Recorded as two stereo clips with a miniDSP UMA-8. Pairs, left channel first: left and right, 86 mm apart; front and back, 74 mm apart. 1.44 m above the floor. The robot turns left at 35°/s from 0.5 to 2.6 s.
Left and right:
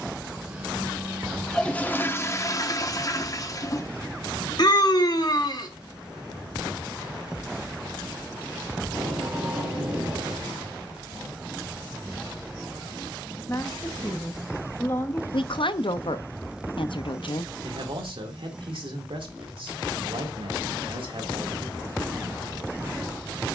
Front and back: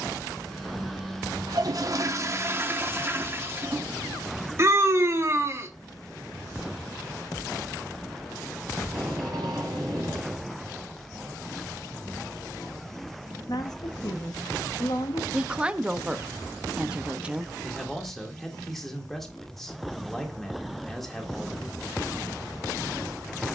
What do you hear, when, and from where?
1.5 s a toilet flushing: 170° left, 0.7 m; by 3.9 s 130° left, 0.7 m
4.6 s a scream: 130° left, 1.1 m
8.8 s tape being pulled: 165° right, 4.5 m
13.5 s a woman speaking: 30° left, 0.9 m
15.3 s a woman speaking: 105° left, 0.6 m
17.6 s a man speaking: 85° right, 1.8 m